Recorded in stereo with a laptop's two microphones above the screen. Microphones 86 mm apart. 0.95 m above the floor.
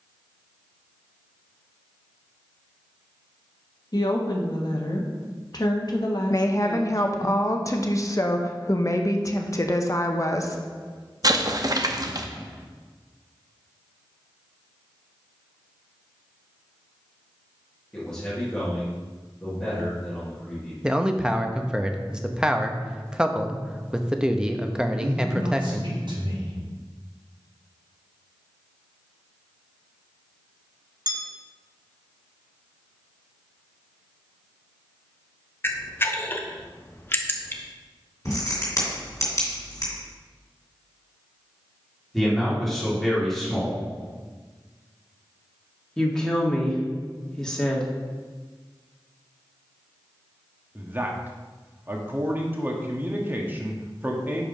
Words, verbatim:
He opened the letter, turned to the last May heaven page, help and... all to do so who may be tempted as I was. The only power conferred is the power, coupled with the duty of guarding and protecting. Speak to me. The amount was so very small. You kill me, he said. That, according to a communication from a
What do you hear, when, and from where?
3.9 s a woman speaking: 50° left (ahead or behind), 1.0 m
6.3 s a woman speaking: 35° left (ahead or behind), 0.7 m
11.2 s an explosion: 45° right (ahead or behind), 0.7 m
17.9 s a man speaking: 10° left (ahead or behind), 1.6 m
20.8 s a man speaking: 10° right (ahead or behind), 0.8 m
25.0 s a man speaking: 65° right (ahead or behind), 2 m
31.1 s a bell: 45° right (ahead or behind), 0.8 m
35.6 s a camera shutter: 25° left (ahead or behind), 0.8 m
38.2 s a crack: 35° left (ahead or behind), 2.5 m
42.1 s a man speaking: 5° left (ahead or behind), 1.9 m
46.0 s a woman speaking: 10° left (ahead or behind), 1.8 m
50.8 s a man speaking: 20° right (ahead or behind), 1.4 m